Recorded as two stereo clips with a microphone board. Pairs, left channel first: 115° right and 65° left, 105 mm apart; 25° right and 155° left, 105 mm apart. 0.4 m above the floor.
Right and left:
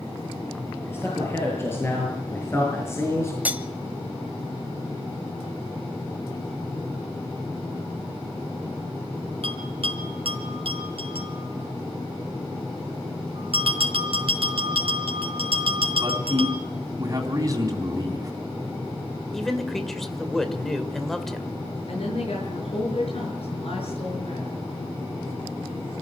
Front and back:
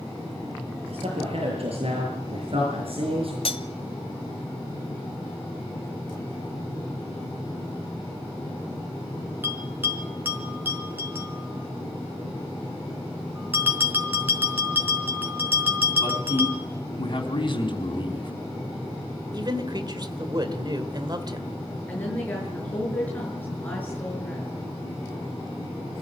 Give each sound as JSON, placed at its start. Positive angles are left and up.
{"t": 0.9, "sound": "a man speaking", "azimuth_deg": 180, "distance_m": 8.0}
{"t": 3.5, "sound": "cutlery clinking", "azimuth_deg": -5, "distance_m": 1.2}
{"t": 9.4, "sound": "a bell", "azimuth_deg": 90, "distance_m": 3.5}
{"t": 16.0, "sound": "a man speaking", "azimuth_deg": 15, "distance_m": 3.5}
{"t": 19.3, "sound": "a man speaking", "azimuth_deg": 160, "distance_m": 1.8}
{"t": 21.9, "sound": "a woman speaking", "azimuth_deg": -95, "distance_m": 6.5}